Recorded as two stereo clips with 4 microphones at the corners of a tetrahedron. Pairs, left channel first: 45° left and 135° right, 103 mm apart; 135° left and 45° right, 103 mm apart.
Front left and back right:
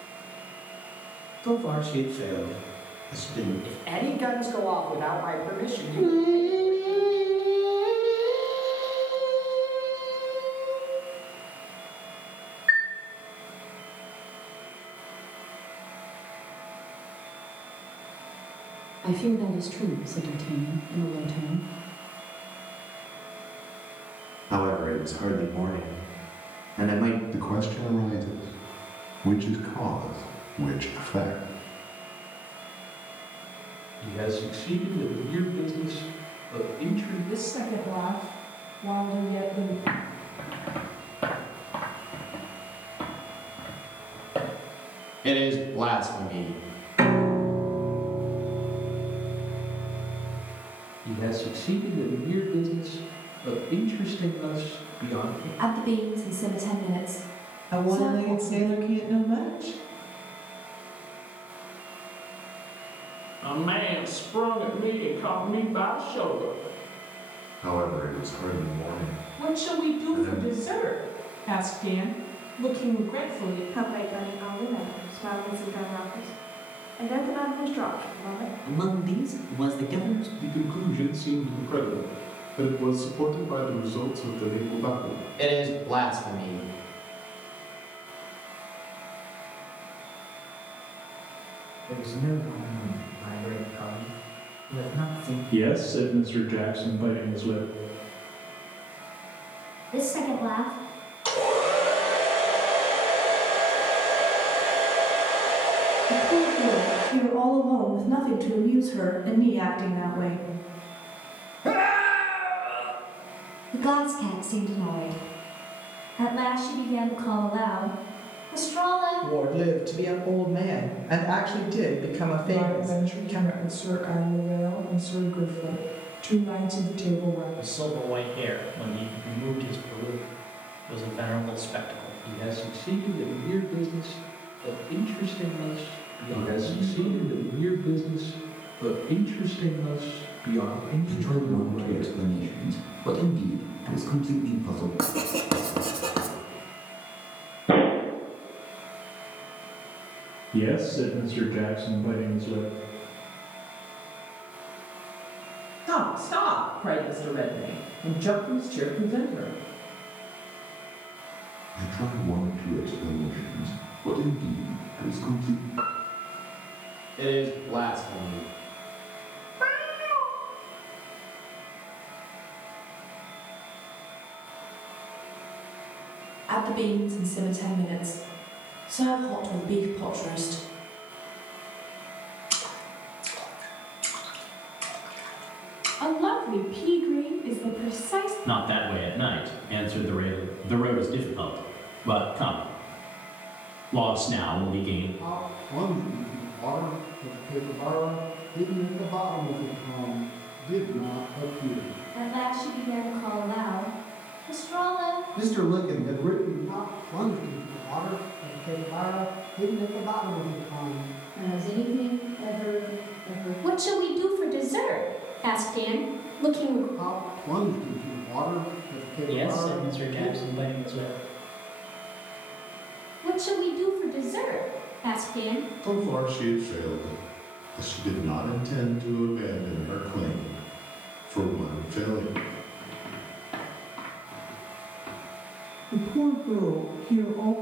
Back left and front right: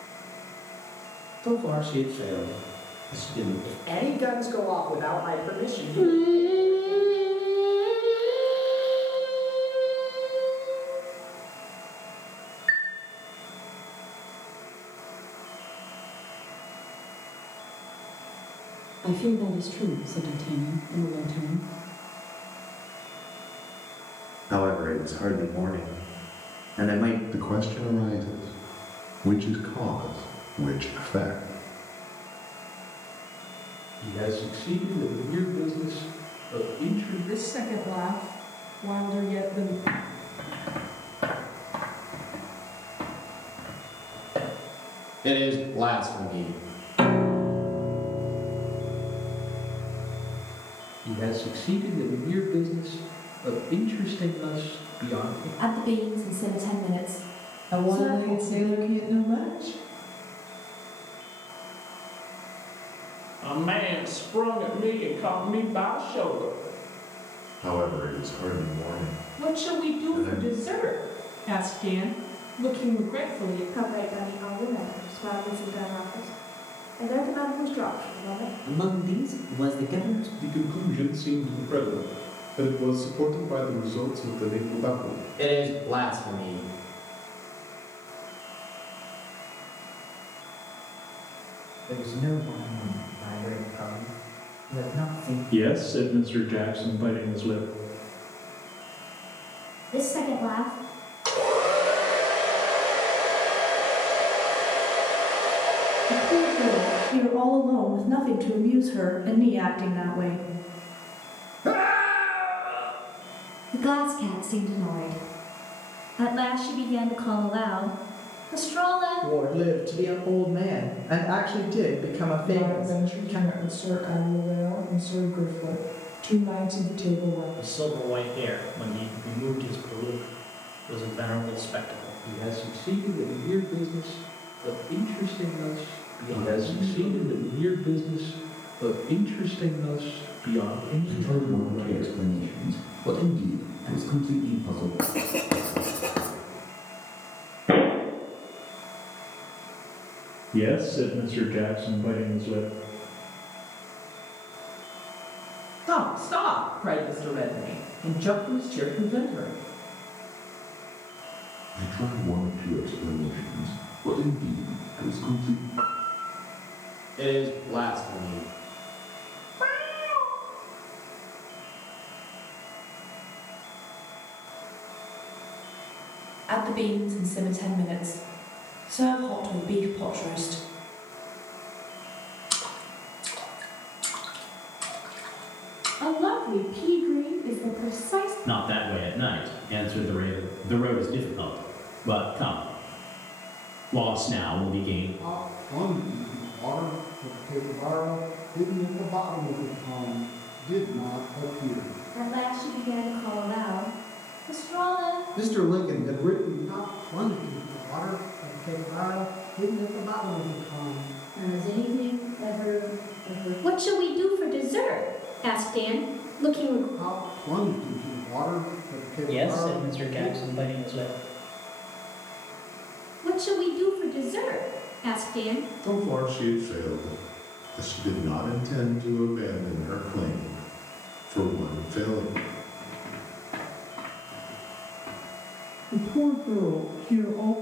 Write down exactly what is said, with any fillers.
So far, she had failed. This didn't. If any guns go off without my permission, you. I fear that is true, said D'Artagnan in a low tone. However, it was hardly morning, and I might... The question arises, which is cause, which effect? He has succeeded in the mere business of injury. This second laugh, wilder yet than... It is blasphemy. He has succeeded in the mere business of interesting us beyond him. At the beans instead of ten minutes. A one-legged sailor can't know much. A man sprung at me and caught me by the shoulder. However, it was hardly morning. What shall we do for dessert? Asked Dan, looking regretfully at Come right, Bunny, I'll remember, smiled Missus Van Rockers. And there the man was dropped for a moment. Among these was the governor's. The conclusion seemed incredible, that it was supported by the results of the naval battle. It is blasphemy. There is no one, my great colleague, who has not seen... Yes, said Mister Jackson, biting his lip. This second laugh... The poor girl, here all alone with nothing to amuse her, and me acting that way. The glass cat seemed annoyed. At last she began to call aloud, Estrella! Ward lived to be an old man, and actually did become a famous. Venture cannot and Sir Admiral and Sir Griflet, two knights of the Table Round. The silver white hair, when he removed his peruke, was a venerable spectacle. He has succeeded in the mere business of interesting us beyond. He has succeeded in the mere business of interesting us beyond. He tried one or two explanations, but indeed, I was completely puzzled. Yes, said Mister Jackson, biting his lip. Stop, stop, cried Mister Redmayne, and jumped from his chair to prevent her. I tried one or two explanations, but indeed, I was completely... It is blasphemy. Add the beans and simmer ten minutes. Serve hot with beef pot roast. A lovely pea green is the precise... Not that way at night, answered the raven. The road is difficult, but come. Loss now will be gained. One water of capybara hidden at the bottom of the pond did not appear. At last she began to call aloud, Estrella! Mister Lincoln had written not plunged into the water of capybara hidden at the bottom of the pond. And has anything ever, ever... What shall we do for dessert? Asked Dan, looking... Not plunged into the water of capybara... Yes, said Mister Jackson, biting his lip. What shall we do for dessert? Asked Dan. So far she had failed, as she did not intend to abandon her claim for one failure. The poor girl, here all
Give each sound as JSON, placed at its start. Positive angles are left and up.
{"t": 1.4, "sound": "a man speaking", "azimuth_deg": -25, "distance_m": 1.6}
{"t": 3.6, "sound": "a man speaking", "azimuth_deg": 165, "distance_m": 1.1}
{"t": 6.0, "sound": "singing", "azimuth_deg": -170, "distance_m": 0.7}
{"t": 12.7, "sound": "a chime", "azimuth_deg": -160, "distance_m": 1.6}
{"t": 19.0, "sound": "a woman speaking", "azimuth_deg": -50, "distance_m": 1.7}
{"t": 24.5, "sound": "a man speaking", "azimuth_deg": -100, "distance_m": 1.3}
{"t": 27.3, "sound": "a man speaking", "azimuth_deg": 10, "distance_m": 1.0}
{"t": 34.0, "sound": "a man speaking", "azimuth_deg": 145, "distance_m": 1.1}
{"t": 37.3, "sound": "a woman speaking", "azimuth_deg": 20, "distance_m": 1.9}
{"t": 39.9, "sound": "typing on a keyboard", "azimuth_deg": -30, "distance_m": 0.9}
{"t": 45.2, "sound": "a man speaking", "azimuth_deg": -35, "distance_m": 1.3}
{"t": 47.0, "sound": "a piano", "azimuth_deg": -75, "distance_m": 0.9}
{"t": 51.0, "sound": "a man speaking", "azimuth_deg": 10, "distance_m": 1.3}
{"t": 55.6, "sound": "a woman speaking", "azimuth_deg": -70, "distance_m": 1.7}
{"t": 57.7, "sound": "a woman speaking", "azimuth_deg": -75, "distance_m": 1.6}
{"t": 63.4, "sound": "a woman speaking", "azimuth_deg": 0, "distance_m": 1.6}
{"t": 67.6, "sound": "a man speaking", "azimuth_deg": -20, "distance_m": 2.0}
{"t": 69.4, "sound": "a woman speaking", "azimuth_deg": 50, "distance_m": 1.3}
{"t": 73.7, "sound": "a woman speaking", "azimuth_deg": 160, "distance_m": 1.3}
{"t": 78.7, "sound": "a man speaking", "azimuth_deg": -45, "distance_m": 1.3}
{"t": 80.4, "sound": "a man speaking", "azimuth_deg": -5, "distance_m": 1.4}
{"t": 85.4, "sound": "a man speaking", "azimuth_deg": -35, "distance_m": 1.4}
{"t": 91.9, "sound": "a man speaking", "azimuth_deg": -95, "distance_m": 1.6}
{"t": 95.5, "sound": "a man speaking", "azimuth_deg": -125, "distance_m": 1.3}
{"t": 99.9, "sound": "a woman speaking", "azimuth_deg": 175, "distance_m": 1.7}
{"t": 101.2, "sound": "a hair dryer", "azimuth_deg": 5, "distance_m": 2.0}
{"t": 106.1, "sound": "a woman speaking", "azimuth_deg": 0, "distance_m": 2.0}
{"t": 111.7, "sound": "a scream", "azimuth_deg": -40, "distance_m": 1.2}
{"t": 113.7, "sound": "a woman speaking", "azimuth_deg": 60, "distance_m": 1.1}
{"t": 116.2, "sound": "a woman speaking", "azimuth_deg": 50, "distance_m": 1.4}
{"t": 119.2, "sound": "a woman speaking", "azimuth_deg": -60, "distance_m": 1.1}
{"t": 122.4, "sound": "a woman speaking", "azimuth_deg": -55, "distance_m": 1.6}
{"t": 127.6, "sound": "a man speaking", "azimuth_deg": -85, "distance_m": 1.1}
{"t": 132.2, "sound": "a man speaking", "azimuth_deg": -30, "distance_m": 1.3}
{"t": 136.3, "sound": "a man speaking", "azimuth_deg": -155, "distance_m": 1.6}
{"t": 141.1, "sound": "a man speaking", "azimuth_deg": -50, "distance_m": 2.0}
{"t": 145.0, "sound": "writing", "azimuth_deg": -150, "distance_m": 0.6}
{"t": 147.7, "sound": "a pop", "azimuth_deg": 10, "distance_m": 2.0}
{"t": 150.5, "sound": "a man speaking", "azimuth_deg": 20, "distance_m": 2.0}
{"t": 155.9, "sound": "a woman speaking", "azimuth_deg": 20, "distance_m": 1.4}
{"t": 161.8, "sound": "a man speaking", "azimuth_deg": -80, "distance_m": 1.4}
{"t": 165.8, "sound": "a piano", "azimuth_deg": -40, "distance_m": 1.2}
{"t": 167.2, "sound": "a man speaking", "azimuth_deg": -120, "distance_m": 1.4}
{"t": 169.6, "sound": "a cat meowing", "azimuth_deg": -40, "distance_m": 1.7}
{"t": 176.5, "sound": "a woman speaking", "azimuth_deg": -125, "distance_m": 1.8}
{"t": 182.5, "sound": "a splash", "azimuth_deg": -135, "distance_m": 1.0}
{"t": 186.0, "sound": "a woman speaking", "azimuth_deg": -40, "distance_m": 1.4}
{"t": 188.4, "sound": "a man speaking", "azimuth_deg": -85, "distance_m": 1.9}
{"t": 195.2, "sound": "a man speaking", "azimuth_deg": 5, "distance_m": 2.0}
{"t": 202.1, "sound": "a woman speaking", "azimuth_deg": -90, "distance_m": 1.5}
{"t": 205.4, "sound": "a man speaking", "azimuth_deg": -135, "distance_m": 1.5}
{"t": 206.7, "sound": "a man speaking", "azimuth_deg": 35, "distance_m": 1.2}
{"t": 211.3, "sound": "a woman speaking", "azimuth_deg": -35, "distance_m": 2.0}
{"t": 213.6, "sound": "a woman speaking", "azimuth_deg": -155, "distance_m": 1.3}
{"t": 217.0, "sound": "a man speaking", "azimuth_deg": 10, "distance_m": 1.2}
{"t": 219.3, "sound": "a man speaking", "azimuth_deg": -125, "distance_m": 1.6}
{"t": 223.2, "sound": "a woman speaking", "azimuth_deg": -135, "distance_m": 1.6}
{"t": 225.8, "sound": "a man speaking", "azimuth_deg": -80, "distance_m": 1.6}
{"t": 232.3, "sound": "typing on a keyboard", "azimuth_deg": -50, "distance_m": 1.2}
{"t": 235.9, "sound": "a woman speaking", "azimuth_deg": -145, "distance_m": 1.6}